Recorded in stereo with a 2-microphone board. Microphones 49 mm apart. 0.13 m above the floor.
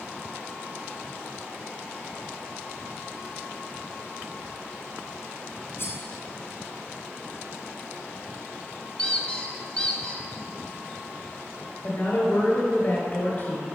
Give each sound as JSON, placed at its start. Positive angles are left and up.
{"t": 5.8, "sound": "cutlery clinking", "side_deg": 55, "distance_m": 1.6}
{"t": 9.0, "sound": "a squeak", "side_deg": 20, "distance_m": 0.9}
{"t": 11.8, "sound": "a woman speaking", "side_deg": 40, "distance_m": 2.5}